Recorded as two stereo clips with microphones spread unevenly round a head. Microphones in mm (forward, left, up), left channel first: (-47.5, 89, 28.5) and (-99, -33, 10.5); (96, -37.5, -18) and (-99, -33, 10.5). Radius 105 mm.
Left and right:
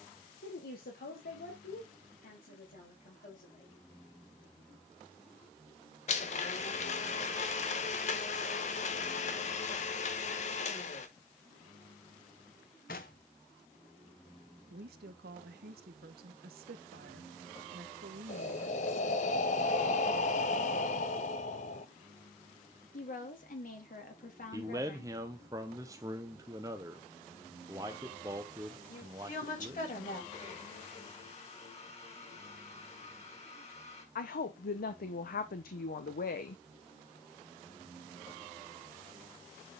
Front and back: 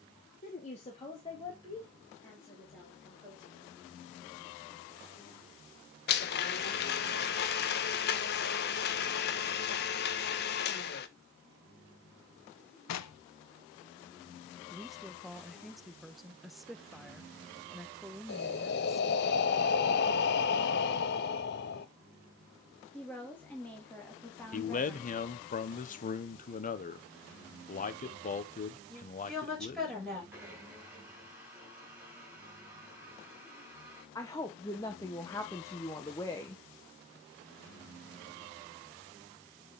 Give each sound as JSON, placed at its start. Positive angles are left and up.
{"t": 0.4, "sound": "a woman speaking", "azimuth_deg": 50, "distance_m": 1.2}
{"t": 6.1, "sound": "a blender", "azimuth_deg": 40, "distance_m": 0.7}
{"t": 12.9, "sound": "knocking", "azimuth_deg": 15, "distance_m": 0.5}
{"t": 14.7, "sound": "a woman speaking", "azimuth_deg": -95, "distance_m": 0.8}
{"t": 18.3, "sound": "breathing", "azimuth_deg": 25, "distance_m": 0.6}
{"t": 22.9, "sound": "a woman speaking", "azimuth_deg": 85, "distance_m": 2.0}
{"t": 24.5, "sound": "a man speaking", "azimuth_deg": -45, "distance_m": 1.0}
{"t": 28.9, "sound": "a woman speaking", "azimuth_deg": 85, "distance_m": 6.0}
{"t": 30.3, "sound": "a blender", "azimuth_deg": 100, "distance_m": 4.0}
{"t": 34.1, "sound": "a woman speaking", "azimuth_deg": 75, "distance_m": 0.9}